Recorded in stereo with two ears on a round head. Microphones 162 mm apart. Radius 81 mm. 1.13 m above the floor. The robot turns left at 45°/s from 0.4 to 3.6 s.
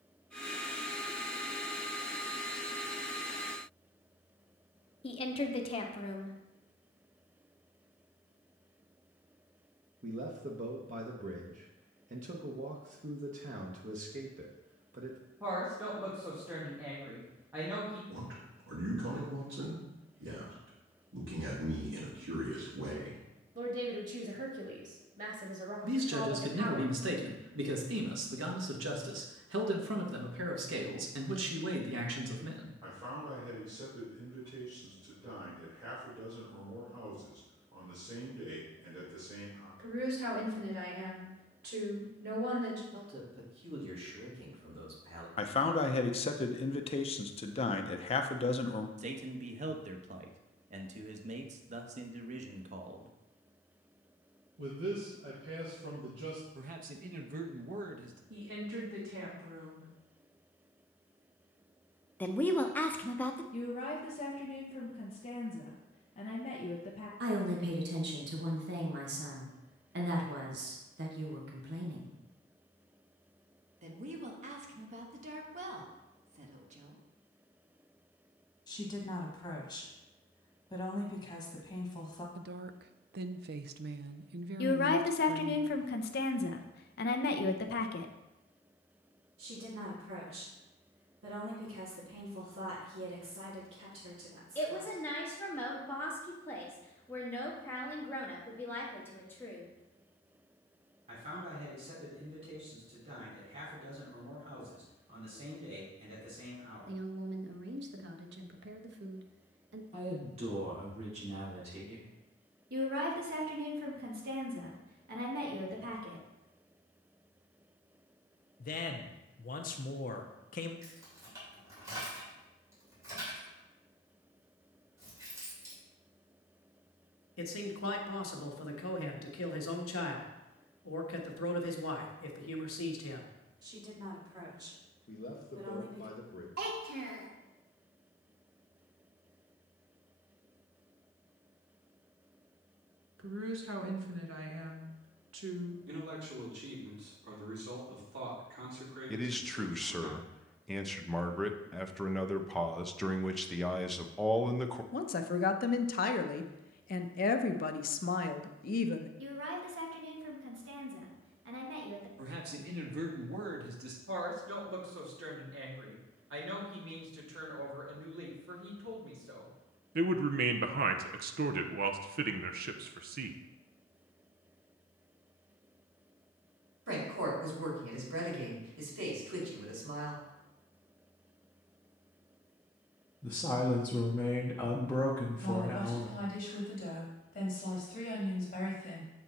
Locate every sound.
5.0 s a woman speaking: 30° left (ahead or behind), 0.8 m
10.0 s a man speaking: 45° right (ahead or behind), 0.8 m
15.4 s a woman speaking: 10° right (ahead or behind), 1.5 m
18.1 s a man speaking: 70° right (ahead or behind), 2.5 m
23.6 s a woman speaking: 45° right (ahead or behind), 2 m
25.8 s a man speaking: 75° right (ahead or behind), 1.4 m
32.8 s a man speaking: 25° right (ahead or behind), 4 m
39.8 s a woman speaking: 60° right (ahead or behind), 3.5 m
42.9 s a man speaking: 35° right (ahead or behind), 1.9 m
45.4 s a man speaking: 30° left (ahead or behind), 0.6 m
49.0 s a man speaking: 40° right (ahead or behind), 0.8 m
54.6 s a man speaking: 70° right (ahead or behind), 1.4 m
56.5 s a man speaking: 45° right (ahead or behind), 0.6 m
58.3 s a woman speaking: 80° right, 2 m
62.2 s a woman speaking: 10° left (ahead or behind), 0.6 m
63.5 s a woman speaking: 35° left (ahead or behind), 1.0 m
67.2 s a woman speaking: 65° right (ahead or behind), 1.3 m
73.8 s a woman speaking: 40° right (ahead or behind), 1.3 m
78.7 s a woman speaking: 20° left (ahead or behind), 1.0 m
82.3 s a woman speaking: 60° right (ahead or behind), 0.5 m
84.6 s a woman speaking: 60° left (ahead or behind), 0.7 m
89.4 s a woman speaking: 75° right (ahead or behind), 2 m
94.5 s a woman speaking: 15° left (ahead or behind), 1.7 m
101.1 s a man speaking: 35° right (ahead or behind), 3 m
106.9 s a woman speaking: 65° right (ahead or behind), 1.0 m
109.9 s a woman speaking: 35° right (ahead or behind), 3.5 m
112.7 s a woman speaking: 55° right (ahead or behind), 1.9 m
118.6 s a man speaking: 45° left (ahead or behind), 0.8 m
120.8 s keys jangling: 15° right (ahead or behind), 3 m
127.4 s a man speaking: 85° left, 1.3 m
133.6 s a woman speaking: 25° right (ahead or behind), 1.9 m
135.1 s a man speaking: 55° left (ahead or behind), 1.4 m
136.6 s a child speaking: 55° right (ahead or behind), 1.4 m
143.2 s a woman speaking: 80° right, 1.3 m
145.9 s a man speaking: 65° right (ahead or behind), 3 m
149.1 s a man speaking: centre (ahead or behind), 0.6 m
154.9 s a woman speaking: 50° left (ahead or behind), 0.6 m
159.2 s a woman speaking: 75° right (ahead or behind), 1.5 m
162.2 s a man speaking: 60° right (ahead or behind), 1.4 m
164.1 s a woman speaking: 80° right, 2 m
169.9 s a man speaking: 55° right (ahead or behind), 0.6 m
176.9 s a woman speaking: 80° right, 2.5 m
183.2 s a woman speaking: 10° left (ahead or behind), 0.7 m
185.4 s a woman speaking: 45° left (ahead or behind), 1.6 m